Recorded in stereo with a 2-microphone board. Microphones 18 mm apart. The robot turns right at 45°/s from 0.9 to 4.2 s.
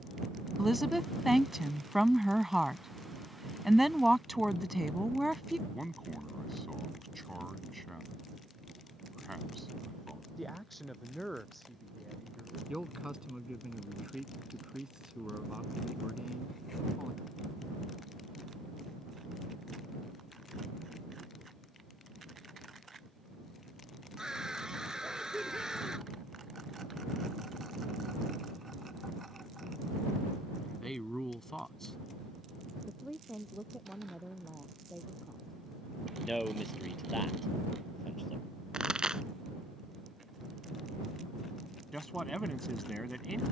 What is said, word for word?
Elizabeth thanked him from her heart, and then walked toward the table where a few... In one corner I saw a charred shadow. Perhaps, I thought... The action of the nerves, he began eagerly. The old custom of giving a retreat to priests who were about to be ordained. They rule thoughts. The three friends looked at one another and laughed. They were calm. No mystery to that, Fenchler. Just what evidence is there that any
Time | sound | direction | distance
0.6 | a woman speaking | 5° right (ahead or behind) | ?
5.7 | a man speaking | 5° left (ahead or behind) | ?
10.4 | a man speaking | centre (ahead or behind) | ?
12.7 | a man speaking | 45° right (ahead or behind) | ?
24.2 | a scream | 45° right (ahead or behind) | ?
30.6 | a man speaking | 25° left (ahead or behind) | ?
32.9 | a woman speaking | 15° left (ahead or behind) | ?
36.2 | a man speaking | 15° left (ahead or behind) | ?
38.7 | a pop | 60° right (ahead or behind) | ?
41.9 | a man speaking | 20° left (ahead or behind) | ?